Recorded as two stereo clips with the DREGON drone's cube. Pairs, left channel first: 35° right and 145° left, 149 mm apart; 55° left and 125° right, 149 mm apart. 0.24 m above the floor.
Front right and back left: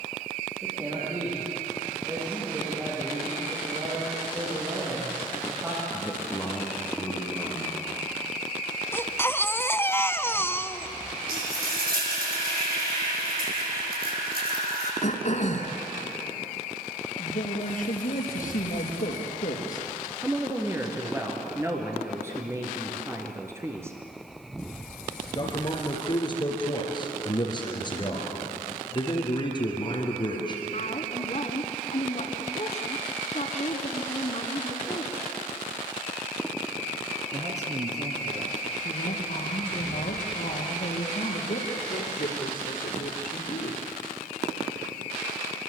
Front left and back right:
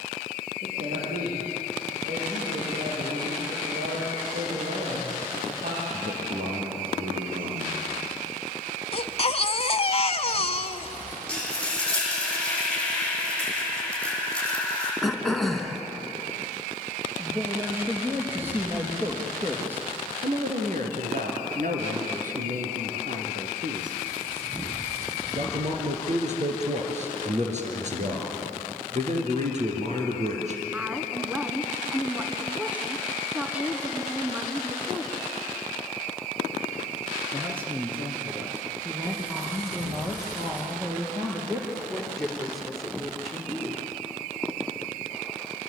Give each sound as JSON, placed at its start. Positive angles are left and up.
{"t": 0.6, "sound": "a man speaking", "azimuth_deg": -145, "distance_m": 8.0}
{"t": 5.9, "sound": "a man speaking", "azimuth_deg": -110, "distance_m": 6.0}
{"t": 8.9, "sound": "a baby crying", "azimuth_deg": 35, "distance_m": 0.9}
{"t": 11.3, "sound": "frying", "azimuth_deg": 140, "distance_m": 9.0}
{"t": 15.0, "sound": "throat clearing", "azimuth_deg": -35, "distance_m": 2.5}
{"t": 17.2, "sound": "a man speaking", "azimuth_deg": -50, "distance_m": 4.5}
{"t": 20.2, "sound": "a woman speaking", "azimuth_deg": -145, "distance_m": 3.5}
{"t": 25.4, "sound": "a man speaking", "azimuth_deg": -90, "distance_m": 4.0}
{"t": 30.7, "sound": "a woman speaking", "azimuth_deg": -45, "distance_m": 1.6}
{"t": 37.3, "sound": "a man speaking", "azimuth_deg": 160, "distance_m": 3.0}
{"t": 38.9, "sound": "a woman speaking", "azimuth_deg": -60, "distance_m": 5.0}
{"t": 41.9, "sound": "a woman speaking", "azimuth_deg": -35, "distance_m": 4.0}